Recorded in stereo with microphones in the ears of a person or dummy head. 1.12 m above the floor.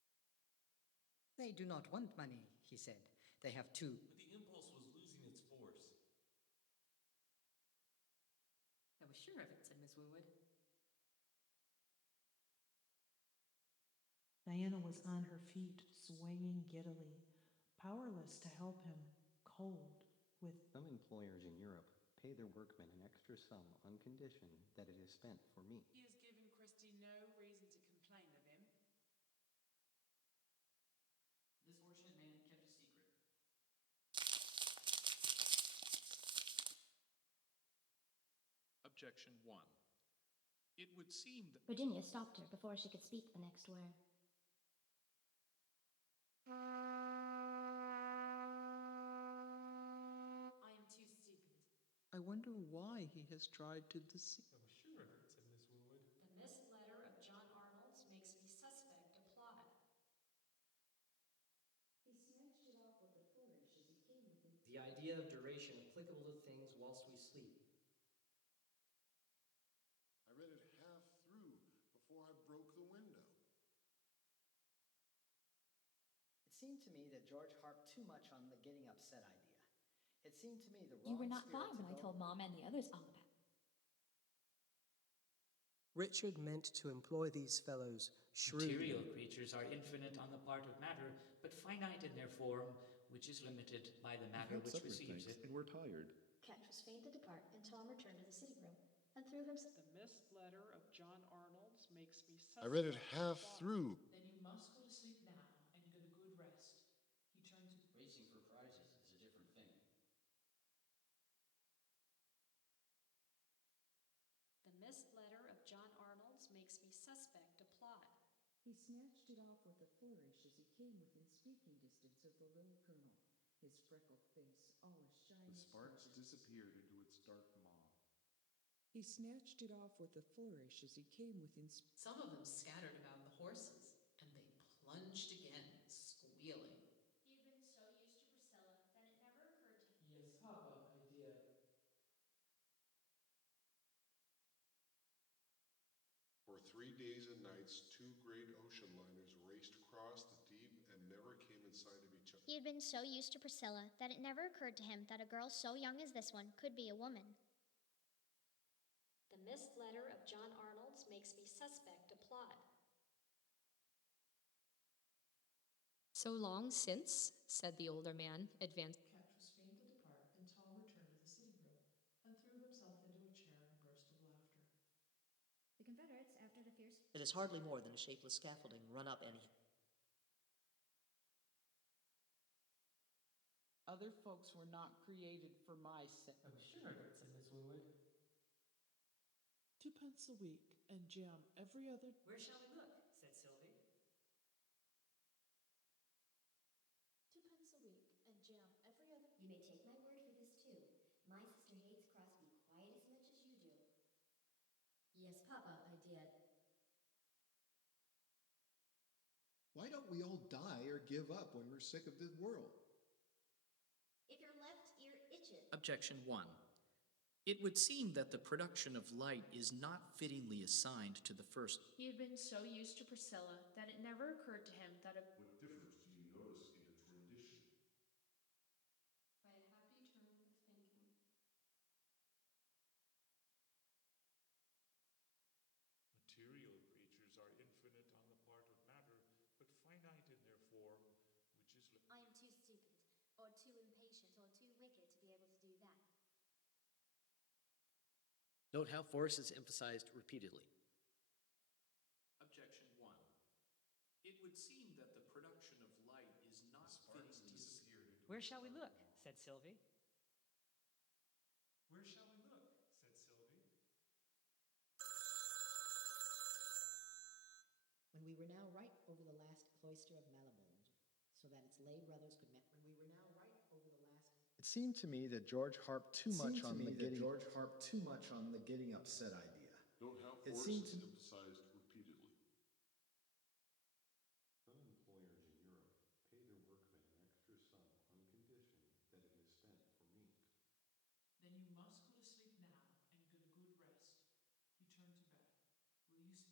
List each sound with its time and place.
1.4 s a man speaking: 55° left (ahead or behind), 0.8 m
4.1 s a man speaking: 75° left (ahead or behind), 4.5 m
9.0 s a man speaking: 80° left, 2.5 m
14.5 s a woman speaking: 5° right (ahead or behind), 1.3 m
20.7 s a man speaking: 15° left (ahead or behind), 0.7 m
25.9 s a woman speaking: 50° right (ahead or behind), 3.5 m
31.6 s a man speaking: 10° left (ahead or behind), 9 m
34.1 s crumpling: 25° right (ahead or behind), 0.6 m
38.8 s a man speaking: 5° left (ahead or behind), 1.2 m
41.7 s a woman speaking: centre (ahead or behind), 1.0 m
46.5 s a trumpet: 55° right (ahead or behind), 0.9 m
50.6 s a woman speaking: 75° left (ahead or behind), 3 m
52.1 s a woman speaking: 15° left (ahead or behind), 0.6 m
54.5 s a man speaking: 55° left (ahead or behind), 4 m
56.2 s a woman speaking: 85° right, 6.5 m
62.0 s a woman speaking: 60° right (ahead or behind), 4.5 m
64.7 s a man speaking: 65° right (ahead or behind), 3 m
70.3 s a man speaking: 80° left, 2.5 m
76.5 s a man speaking: 5° right (ahead or behind), 2 m
81.0 s a woman speaking: 25° left (ahead or behind), 1.4 m
86.0 s a man speaking: 15° right (ahead or behind), 0.5 m
88.5 s a man speaking: 80° left, 3 m
94.3 s a man speaking: 50° right (ahead or behind), 0.9 m
96.4 s a woman speaking: 10° right (ahead or behind), 3.5 m
99.8 s a woman speaking: centre (ahead or behind), 2 m
102.6 s a man speaking: 5° left (ahead or behind), 0.5 m
104.1 s a woman speaking: 15° left (ahead or behind), 7.5 m
107.9 s a man speaking: 40° right (ahead or behind), 6.5 m
114.6 s a woman speaking: 80° left, 3 m
118.7 s a woman speaking: 65° right (ahead or behind), 1.5 m
125.5 s a man speaking: 70° left (ahead or behind), 1.7 m
128.9 s a woman speaking: 45° right (ahead or behind), 0.5 m
132.0 s a woman speaking: 60° left (ahead or behind), 4.5 m
137.2 s a woman speaking: 35° left (ahead or behind), 9.5 m
140.0 s a woman speaking: 20° left (ahead or behind), 8.5 m
146.5 s a man speaking: 5° left (ahead or behind), 3 m
152.5 s a woman speaking: 30° left (ahead or behind), 0.6 m
159.3 s a woman speaking: 50° left (ahead or behind), 3.5 m
166.2 s a woman speaking: 20° left (ahead or behind), 0.7 m
169.1 s a woman speaking: 35° left (ahead or behind), 8 m
175.8 s a woman speaking: 50° right (ahead or behind), 1.2 m
177.1 s a man speaking: 20° right (ahead or behind), 1.1 m
183.9 s a woman speaking: 35° right (ahead or behind), 1.1 m
186.4 s a man speaking: 30° right (ahead or behind), 5.5 m
189.8 s a woman speaking: 35° right (ahead or behind), 0.7 m
192.2 s a man speaking: 80° right, 4.5 m
197.3 s a woman speaking: 15° right (ahead or behind), 4 m
199.4 s a woman speaking: 50° right (ahead or behind), 5.5 m
205.1 s a woman speaking: 80° right, 4.5 m
209.8 s a man speaking: 55° left (ahead or behind), 1.0 m
214.3 s a woman speaking: 30° right (ahead or behind), 3.5 m
215.7 s a man speaking: 60° right (ahead or behind), 0.9 m
222.0 s a woman speaking: 45° left (ahead or behind), 2 m
225.4 s a man speaking: 60° left (ahead or behind), 9 m
229.4 s a woman speaking: 55° left (ahead or behind), 8 m
236.1 s a man speaking: 70° left (ahead or behind), 3 m
242.1 s a woman speaking: 15° right (ahead or behind), 3 m
248.7 s a man speaking: 40° left (ahead or behind), 0.6 m
252.4 s a man speaking: 65° left (ahead or behind), 3.5 m
256.8 s a man speaking: 85° left, 5.5 m
258.3 s a man speaking: centre (ahead or behind), 0.9 m
261.9 s a man speaking: 75° left (ahead or behind), 6 m
265.0 s a phone ringing: 70° right (ahead or behind), 1.2 m
268.1 s a man speaking: 35° right (ahead or behind), 1.2 m
272.7 s a man speaking: 80° right, 4.5 m
274.6 s a man speaking: 15° left (ahead or behind), 0.5 m
276.3 s a man speaking: 60° right (ahead or behind), 1.6 m
280.0 s a man speaking: 20° left (ahead or behind), 2.5 m
284.7 s a man speaking: 25° right (ahead or behind), 3 m
291.4 s a woman speaking: 50° left (ahead or behind), 7 m